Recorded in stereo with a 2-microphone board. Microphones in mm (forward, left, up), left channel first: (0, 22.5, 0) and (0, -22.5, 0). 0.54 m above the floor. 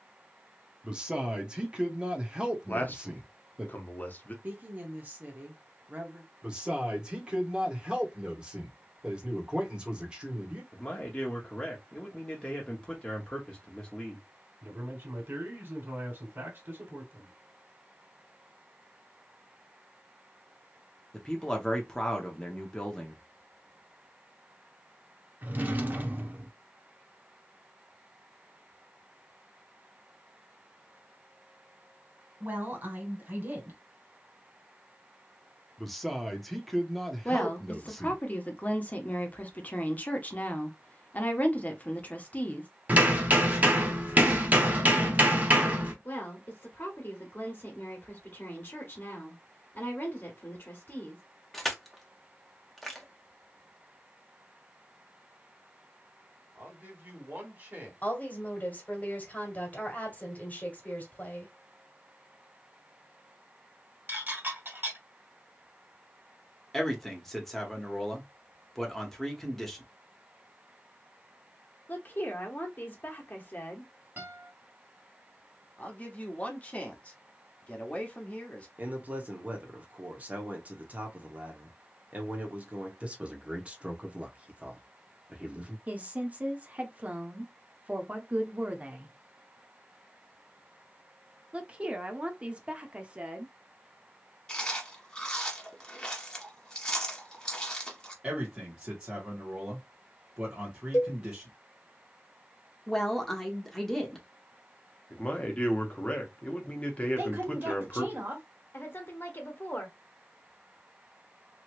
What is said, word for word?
Besides, he could not help noticing that the molester speaking in this city, Reverend. Besides, he could not help noticing that his new acquaintance was extremely beautiful. If my idea were correct, it would mean that they have been put there on purpose to mislead. Never mention my theories until I have some facts to support them. The people are very proud of their new building. Well, I I did. Besides, he could not help well, noticing. Well, it's the property of the Glen Saint Mary Presbyterian Church now, and I rented it from the trustees. Well, it's the property of the Glen Saint Mary Presbyterian Church now, and I rented it from the trustees. I'll give you one chance. All these motives for Lear's conduct are absent in Shakespeare's play. Everything, said Savonarola, but on three conditions. Look here, I want these back, I said. I'll give you one chance. Get away from here as... In the pleasant weather, of course, I went to the top of the ladder, and when it was going... This was a great stroke of luck, he thought. But he lived... His senses had flown. For what good were they? Look here, I want these back, I said. Everything, said Savonarola, but on three conditions. Well, I I did. If my idea were correct, it would mean that they had been put there on purpose. They couldn't get the chain off. I've had something like it before.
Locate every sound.
0.8 s a man speaking: 20° right (ahead or behind), 0.9 m
2.7 s a man speaking: 45° left (ahead or behind), 1.0 m
4.4 s a woman speaking: 35° right (ahead or behind), 1.1 m
6.4 s a man speaking: 15° right (ahead or behind), 1.6 m
10.7 s a man speaking: 20° left (ahead or behind), 1.0 m
14.6 s a man speaking: 50° right (ahead or behind), 2 m
21.1 s a man speaking: 15° left (ahead or behind), 0.7 m
25.4 s a drawer: 40° right (ahead or behind), 0.6 m
32.4 s a woman speaking: 40° right (ahead or behind), 2 m
35.8 s a man speaking: 5° left (ahead or behind), 0.8 m
37.2 s a woman speaking: 35° left (ahead or behind), 0.9 m
42.9 s hammering: 35° right (ahead or behind), 1.1 m
46.0 s a woman speaking: 40° left (ahead or behind), 1.3 m
51.5 s crushing: 5° left (ahead or behind), 1.0 m
56.5 s a man speaking: 45° right (ahead or behind), 1.9 m
58.0 s a woman speaking: 35° left (ahead or behind), 1.6 m
64.1 s dishes clattering: 45° right (ahead or behind), 2 m
66.7 s a man speaking: 10° left (ahead or behind), 1.2 m
71.9 s a woman speaking: 45° left (ahead or behind), 1.1 m
74.2 s a guitar: 45° right (ahead or behind), 2.0 m
75.8 s a man speaking: 30° left (ahead or behind), 1.1 m
78.8 s a man speaking: 35° right (ahead or behind), 1.2 m
83.0 s a man speaking: 25° right (ahead or behind), 1.1 m
85.9 s a woman speaking: 35° right (ahead or behind), 0.9 m
91.5 s a woman speaking: 25° right (ahead or behind), 0.8 m
94.5 s chewing: 20° left (ahead or behind), 1.2 m
98.2 s a man speaking: 20° right (ahead or behind), 1.4 m
100.9 s a cowbell: 80° left, 1.0 m
102.9 s a woman speaking: 5° left (ahead or behind), 1.1 m
105.1 s a man speaking: 30° left (ahead or behind), 1.0 m
107.2 s a woman speaking: 35° right (ahead or behind), 1.6 m
108.7 s a woman speaking: 55° left (ahead or behind), 1.1 m